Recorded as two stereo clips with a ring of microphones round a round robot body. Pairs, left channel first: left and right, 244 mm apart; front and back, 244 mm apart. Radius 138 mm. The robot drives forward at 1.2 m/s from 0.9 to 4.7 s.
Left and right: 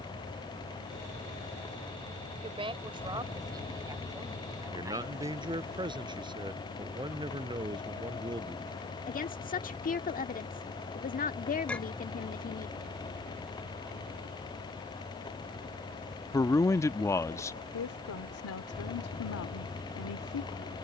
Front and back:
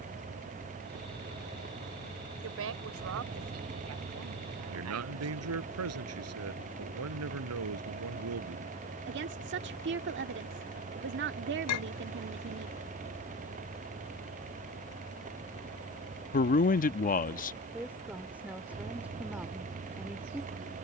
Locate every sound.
2.4 s a woman speaking: 155° right; by 5.6 s 170° right
4.7 s a man speaking: 160° right
9.1 s a woman speaking: 140° left
11.7 s a clink: 5° left
16.3 s a man speaking: 20° left
17.7 s a woman speaking: 95° left